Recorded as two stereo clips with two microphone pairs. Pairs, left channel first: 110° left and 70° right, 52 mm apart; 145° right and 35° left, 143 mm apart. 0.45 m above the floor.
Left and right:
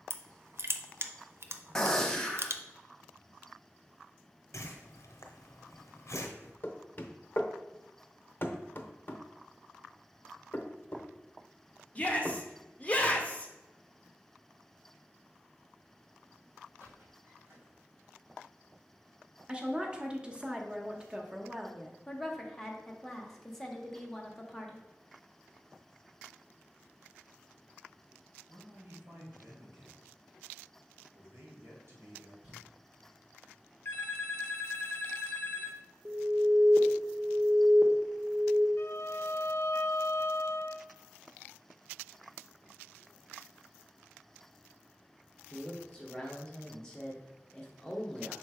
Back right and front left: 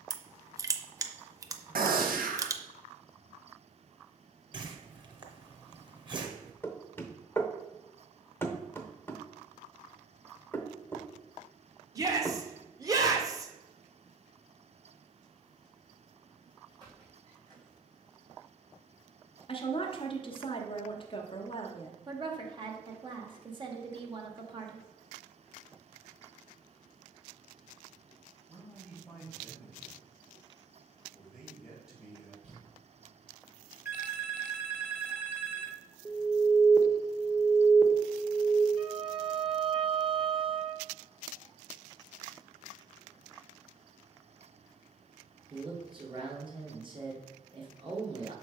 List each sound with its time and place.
0.1 s crushing: 35° right, 0.5 m
1.8 s a gunshot: 35° left, 0.8 m
4.5 s a whoosh: 90° left, 0.9 m
6.6 s knocking: 145° left, 0.7 m
11.9 s a shout: 75° left, 1.0 m
16.8 s a squeak: 25° right, 3 m
19.5 s a woman speaking: 125° right, 0.9 m
22.1 s a woman speaking: 30° left, 1.1 m
28.5 s a man speaking: 50° right, 2.5 m
32.4 s crumpling: straight ahead, 2 m
33.9 s a phone ringing: 105° left, 0.9 m
36.0 s an alarm: 50° right, 0.9 m
38.8 s a violin: 85° left, 0.5 m
45.5 s a man speaking: 50° left, 1.5 m